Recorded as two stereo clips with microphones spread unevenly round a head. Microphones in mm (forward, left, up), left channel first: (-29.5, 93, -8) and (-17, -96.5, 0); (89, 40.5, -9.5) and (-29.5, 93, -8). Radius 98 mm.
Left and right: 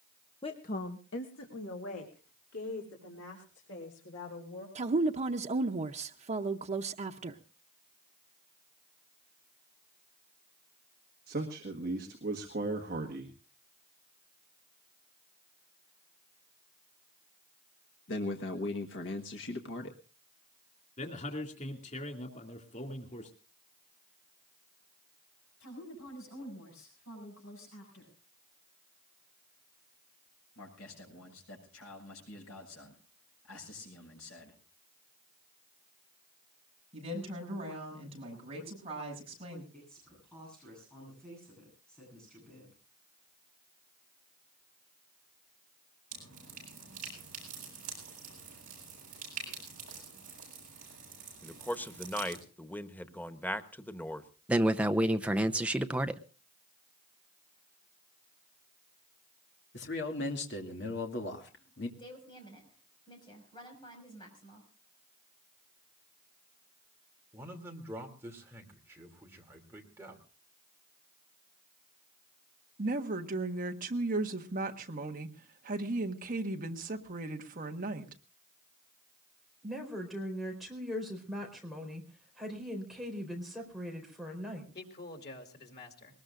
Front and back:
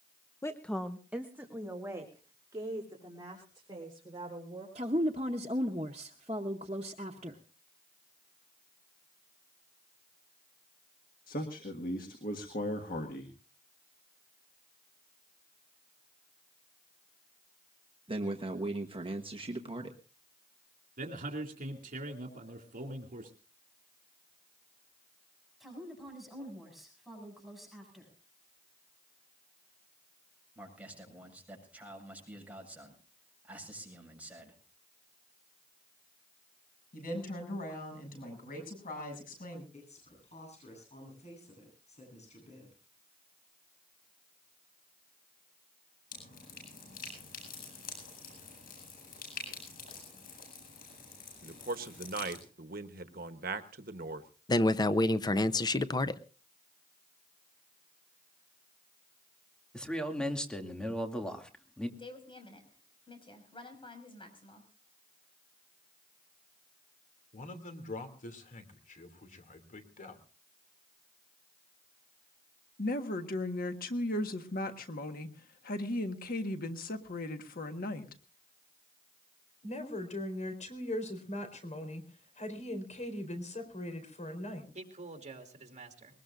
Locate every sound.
0.4 s a woman speaking: 35° left, 0.8 m; by 4.7 s 100° left, 5 m
4.8 s a woman speaking: 140° right, 0.7 m
11.3 s a man speaking: 40° right, 1.6 m
18.1 s a man speaking: 110° left, 1.3 m
21.0 s a man speaking: 145° left, 2.5 m
25.6 s a woman speaking: 65° left, 7 m
30.6 s a man speaking: 75° left, 7.5 m
36.9 s a woman speaking: 25° right, 7.5 m
39.7 s a woman speaking: 5° left, 10 m
46.1 s dripping: 35° right, 9 m
51.4 s a man speaking: 175° left, 1.0 m
54.5 s a man speaking: 5° right, 0.7 m
59.7 s a man speaking: 60° left, 2.5 m
62.0 s a woman speaking: 25° left, 5.5 m
67.3 s a man speaking: 10° right, 2.5 m
72.8 s a woman speaking: 35° right, 1.5 m
79.6 s a woman speaking: 5° left, 4 m
84.8 s a man speaking: 125° left, 2.5 m